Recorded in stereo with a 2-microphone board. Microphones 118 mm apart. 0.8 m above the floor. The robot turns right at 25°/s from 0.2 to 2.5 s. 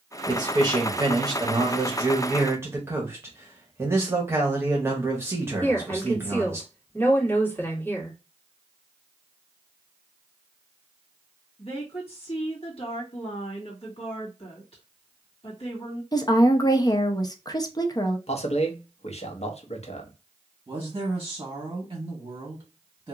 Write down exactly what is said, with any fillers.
Its fishing finished, the Nautilus drew nearer to the coast. In this locality, a number of sea turtles here, were I'm sleeping concealed. on us. No one knows that I'm here. They could see the dark line of the guard boat, but they were... His iron-grey hair was crisply curled. Possibly we shall not return. Was there a sorrow in the world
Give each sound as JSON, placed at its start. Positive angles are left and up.
{"t": 0.3, "sound": "a man speaking", "azimuth_deg": -95, "distance_m": 1.1}
{"t": 5.6, "sound": "a woman speaking", "side_deg": 15, "distance_m": 1.5}
{"t": 11.6, "sound": "a woman speaking", "side_deg": 50, "distance_m": 1.5}
{"t": 16.1, "sound": "a woman speaking", "side_deg": 35, "distance_m": 0.5}
{"t": 18.3, "sound": "a man speaking", "side_deg": 60, "distance_m": 0.8}
{"t": 20.7, "sound": "a woman speaking", "side_deg": -30, "distance_m": 1.3}